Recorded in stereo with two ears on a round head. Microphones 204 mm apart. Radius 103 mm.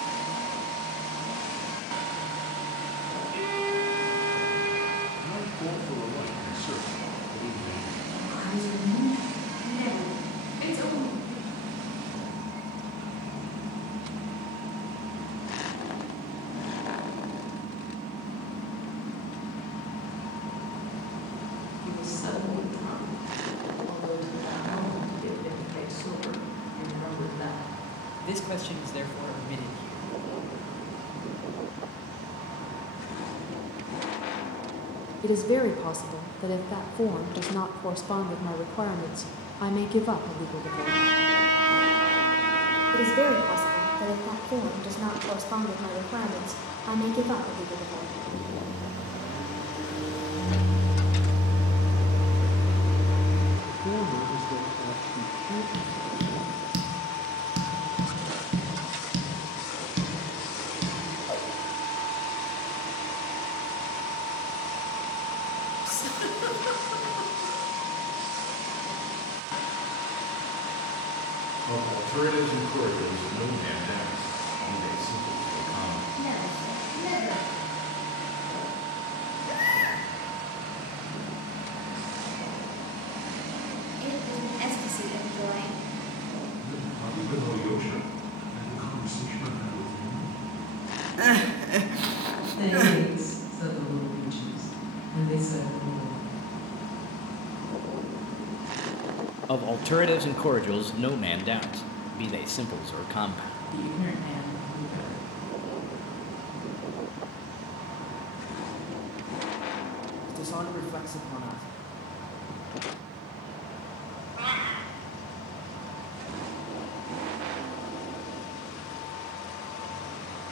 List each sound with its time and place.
3.3 s a violin: 40° right (ahead or behind), 1.5 m
5.2 s a man speaking: 25° left (ahead or behind), 1.9 m
8.1 s a woman speaking: 55° left (ahead or behind), 5 m
9.6 s a woman speaking: 65° left (ahead or behind), 3.5 m
21.9 s a woman speaking: 45° left (ahead or behind), 3 m
28.2 s a man speaking: 30° left (ahead or behind), 1.2 m
35.2 s a woman speaking: 20° left (ahead or behind), 0.9 m
40.6 s a trumpet: 35° right (ahead or behind), 3 m
42.9 s a woman speaking: 20° right (ahead or behind), 1.6 m
48.3 s a microwave: 60° left (ahead or behind), 3.5 m
53.7 s a man speaking: 30° left (ahead or behind), 0.9 m
55.7 s tapping: 50° right (ahead or behind), 1.2 m
61.3 s a whoosh: 15° left (ahead or behind), 1.5 m
65.8 s a giggle: 65° left (ahead or behind), 1.2 m
71.7 s a man speaking: 60° left (ahead or behind), 6 m
76.2 s a woman speaking: 35° left (ahead or behind), 7 m
79.5 s a baby crying: 35° left (ahead or behind), 1.6 m
84.0 s a woman speaking: 35° right (ahead or behind), 1.8 m
86.6 s a man speaking: 35° left (ahead or behind), 6.5 m
91.2 s crying: 65° right (ahead or behind), 0.7 m
92.6 s a woman speaking: 75° left (ahead or behind), 5.5 m
99.5 s a man speaking: 25° left (ahead or behind), 0.6 m
103.7 s a woman speaking: 60° left (ahead or behind), 1.4 m
110.2 s a man speaking: 15° left (ahead or behind), 1.2 m
114.4 s a cat meowing: 20° right (ahead or behind), 0.9 m